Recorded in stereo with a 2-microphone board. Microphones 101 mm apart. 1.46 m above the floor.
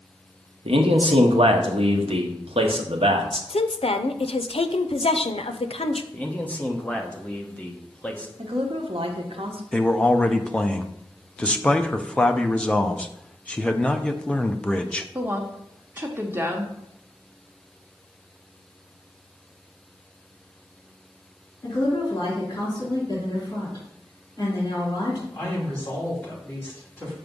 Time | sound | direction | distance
0.7 | a man speaking | 75° right (ahead or behind) | 1.0 m
3.5 | a woman speaking | 80° left | 0.5 m
6.1 | a man speaking | 15° left (ahead or behind) | 0.9 m
8.4 | a woman speaking | 65° right (ahead or behind) | 1.0 m
9.7 | a man speaking | 10° left (ahead or behind) | 0.6 m
15.2 | a woman speaking | 20° right (ahead or behind) | 0.8 m
21.6 | a woman speaking | 45° left (ahead or behind) | 3 m
25.3 | a woman speaking | 20° left (ahead or behind) | 2.5 m